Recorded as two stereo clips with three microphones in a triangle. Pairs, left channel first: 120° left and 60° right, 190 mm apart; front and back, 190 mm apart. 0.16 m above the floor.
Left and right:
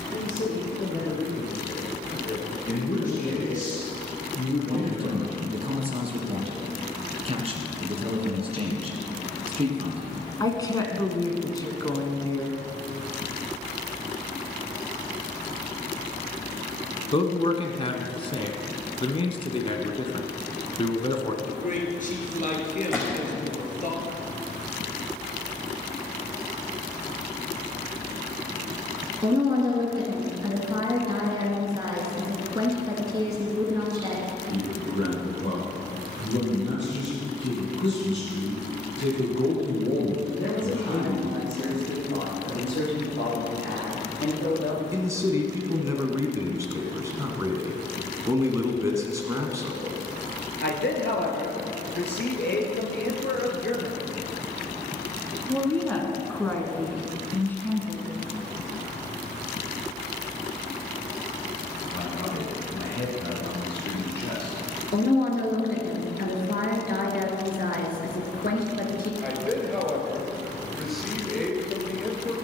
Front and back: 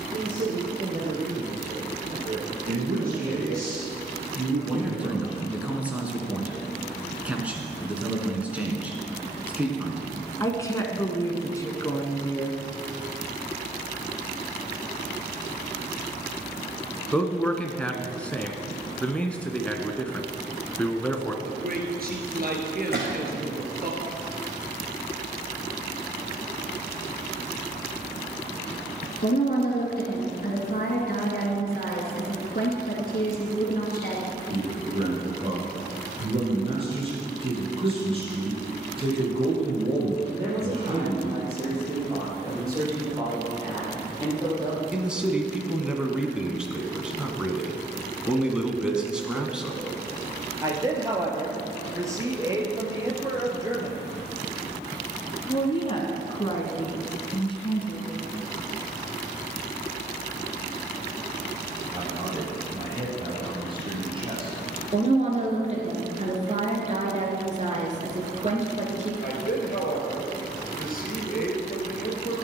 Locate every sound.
0.1 s a man speaking: 160° left, 4 m
2.7 s a man speaking: 155° left, 3.5 m
4.6 s a man speaking: 100° right, 2.5 m
10.4 s a woman speaking: 60° left, 1.5 m
17.1 s a man speaking: 80° left, 1.4 m
21.4 s a man speaking: 155° left, 3 m
22.9 s a gunshot: 150° right, 5 m
29.2 s a woman speaking: 5° left, 2.5 m
34.5 s a man speaking: 120° left, 6 m
40.3 s a woman speaking: 110° left, 6 m
44.9 s a man speaking: 100° right, 1.4 m
50.6 s a man speaking: 110° left, 2.5 m
55.5 s a woman speaking: 45° left, 1.8 m
61.9 s a man speaking: 120° left, 3.5 m
64.9 s a woman speaking: 135° left, 3 m
69.2 s a man speaking: 30° left, 3 m